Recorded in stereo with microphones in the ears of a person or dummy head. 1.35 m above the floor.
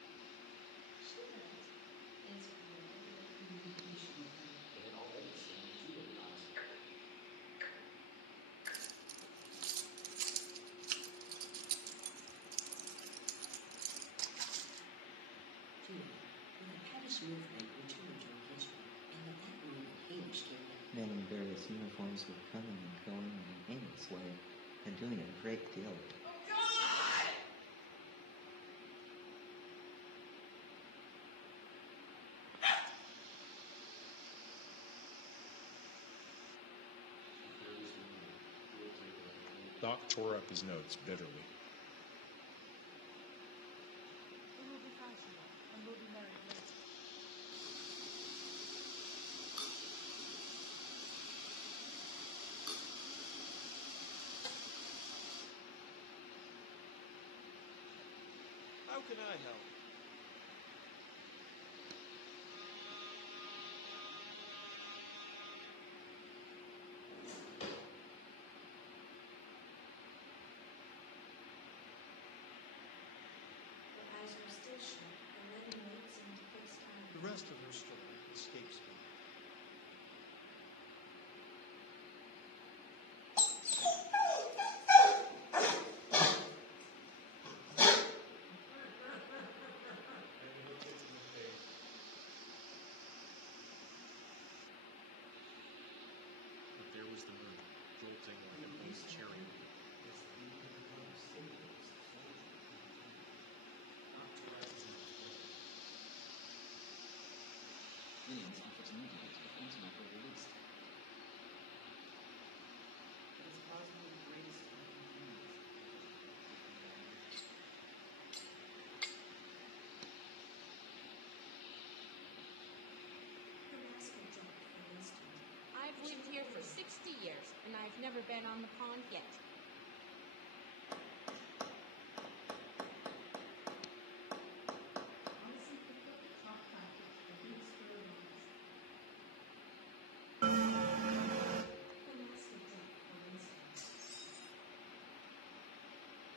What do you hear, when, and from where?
1.0 s a woman speaking: 40° left (ahead or behind), 8 m
3.4 s a woman speaking: 10° left (ahead or behind), 7.5 m
4.8 s a man speaking: 20° left (ahead or behind), 5 m
6.5 s ticking: 45° left (ahead or behind), 2.5 m
8.7 s keys jangling: 50° right (ahead or behind), 1.5 m
14.2 s a splash: 70° right (ahead or behind), 1.1 m
15.8 s a woman speaking: 45° right (ahead or behind), 3 m
20.9 s a man speaking: centre (ahead or behind), 1.3 m
26.2 s a shout: 35° left (ahead or behind), 9 m
32.6 s a dog barking: 35° left (ahead or behind), 1.8 m
37.4 s a man speaking: 30° left (ahead or behind), 10 m
39.8 s a man speaking: 40° left (ahead or behind), 0.8 m
44.6 s a woman speaking: 25° right (ahead or behind), 1.3 m
47.5 s a camera shutter: 25° right (ahead or behind), 5 m
54.4 s tearing paper: 20° left (ahead or behind), 1.3 m
58.9 s a man speaking: 65° left (ahead or behind), 0.7 m
62.5 s a trumpet: 15° right (ahead or behind), 9 m
67.1 s a drawer: 35° left (ahead or behind), 4.5 m
73.9 s a woman speaking: 55° left (ahead or behind), 5 m
77.1 s a man speaking: 60° left (ahead or behind), 1.3 m
83.4 s a dog barking: 20° left (ahead or behind), 3 m
88.5 s laughter: 25° left (ahead or behind), 7 m
90.4 s a man speaking: 40° right (ahead or behind), 4 m
96.8 s a man speaking: 80° right, 0.9 m
98.5 s a man speaking: 10° left (ahead or behind), 8 m
104.1 s a man speaking: 65° right (ahead or behind), 2.5 m
108.3 s a man speaking: 45° left (ahead or behind), 2.5 m
113.4 s a man speaking: 50° right (ahead or behind), 1.8 m
117.3 s cutlery clinking: 5° left (ahead or behind), 1.0 m
123.7 s a woman speaking: 60° left (ahead or behind), 4 m
125.7 s a woman speaking: 50° right (ahead or behind), 0.8 m
130.9 s tapping: 5° right (ahead or behind), 2 m
135.4 s a woman speaking: 65° left (ahead or behind), 3.5 m
140.4 s a bell: 45° right (ahead or behind), 1.4 m
142.1 s a woman speaking: 35° left (ahead or behind), 5.5 m
143.8 s dishes clattering: 15° left (ahead or behind), 8.5 m